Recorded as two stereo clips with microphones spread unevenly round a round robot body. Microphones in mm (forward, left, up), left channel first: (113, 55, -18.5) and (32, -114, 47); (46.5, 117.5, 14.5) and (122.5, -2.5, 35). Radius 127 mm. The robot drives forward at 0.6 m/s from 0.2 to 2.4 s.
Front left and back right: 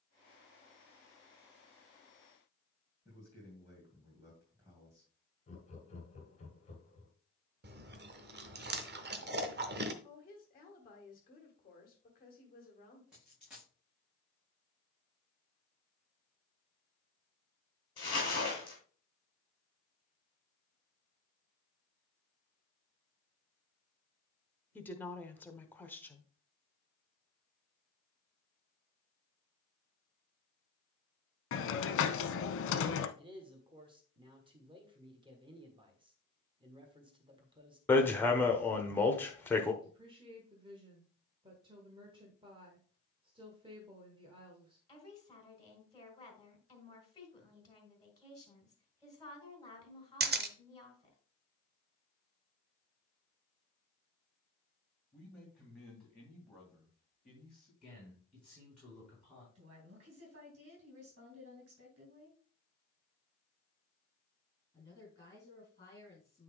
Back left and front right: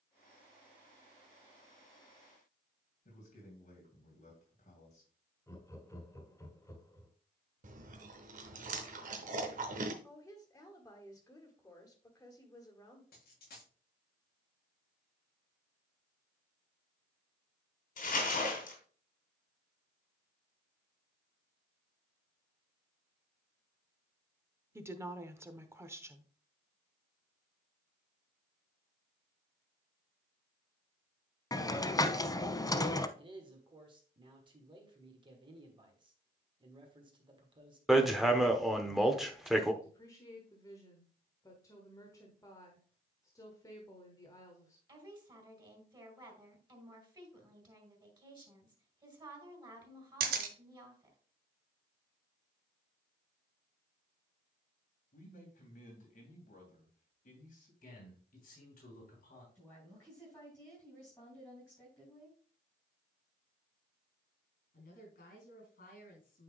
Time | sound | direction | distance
3.0 | a man speaking | 160° left | 2.5 m
5.5 | laughter | 65° left | 1.9 m
7.6 | chewing | 80° right | 0.8 m
10.0 | a woman speaking | 65° left | 1.8 m
13.1 | a dropped coin | 160° left | 4.5 m
18.0 | crumpling | 125° left | 2.5 m
24.8 | a woman speaking | 15° left | 0.9 m
31.5 | a hiss | 55° left | 0.8 m
33.2 | a man speaking | 40° right | 1.5 m
37.9 | hammering | 45° left | 1.0 m
39.8 | a woman speaking | 165° left | 1.1 m
44.9 | a woman speaking | straight ahead | 3.5 m
50.2 | a camera shutter | 70° right | 0.8 m
55.1 | a man speaking | 145° left | 2.5 m
57.8 | a man speaking | 145° left | 4 m
59.5 | a woman speaking | 165° right | 3 m
64.7 | a woman speaking | 135° left | 4 m